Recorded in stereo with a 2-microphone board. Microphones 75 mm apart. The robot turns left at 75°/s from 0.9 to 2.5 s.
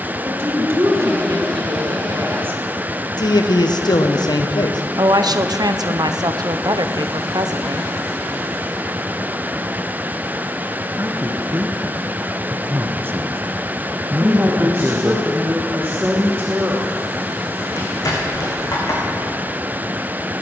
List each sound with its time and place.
0.2 s a woman speaking: 30° right, 2.0 m; by 2.6 s 150° right, 2.0 m
3.2 s a man speaking: 70° left (ahead or behind), 1.0 m
5.0 s a woman speaking: 65° right (ahead or behind), 0.8 m
11.0 s a man speaking: 30° right (ahead or behind), 0.8 m
14.2 s a woman speaking: 30° right (ahead or behind), 1.3 m
17.7 s footsteps: 50° left (ahead or behind), 5 m; by 19.3 s 45° left (ahead or behind), 5.5 m